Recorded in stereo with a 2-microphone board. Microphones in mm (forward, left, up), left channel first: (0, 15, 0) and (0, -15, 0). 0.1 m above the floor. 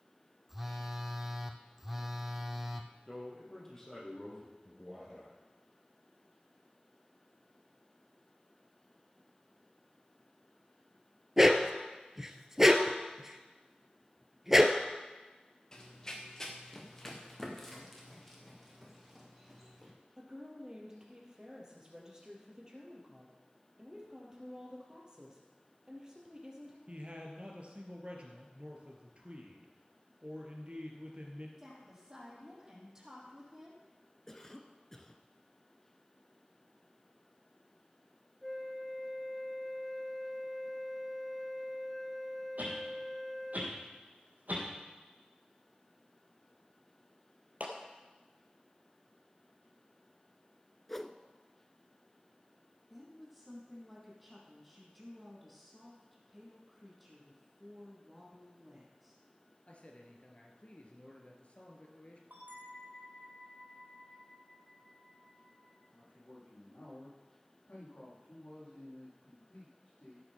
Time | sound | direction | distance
0.5 | a phone buzzing | 5° right (ahead or behind) | 0.9 m
3.1 | a man speaking | 15° left (ahead or behind) | 4 m
4.7 | a man speaking | 5° right (ahead or behind) | 2.5 m
11.4 | a dog barking | 15° right (ahead or behind) | 0.9 m
15.7 | running footsteps | 25° left (ahead or behind) | 2.5 m
20.2 | a woman speaking | 25° right (ahead or behind) | 3.5 m
26.9 | a man speaking | 40° right (ahead or behind) | 2.5 m
31.6 | a woman speaking | 20° right (ahead or behind) | 4.5 m
34.3 | a cough | 15° left (ahead or behind) | 1.2 m
38.4 | a flute | 5° left (ahead or behind) | 1.4 m
42.6 | a whoosh | 65° right (ahead or behind) | 3.5 m
47.6 | a clap | 55° right (ahead or behind) | 2 m
50.9 | a whoosh | 5° left (ahead or behind) | 0.5 m
52.9 | a woman speaking | centre (ahead or behind) | 4 m
59.7 | a man speaking | 40° left (ahead or behind) | 2.5 m
62.3 | a bell | 65° right (ahead or behind) | 4 m
65.9 | a man speaking | 55° left (ahead or behind) | 6.5 m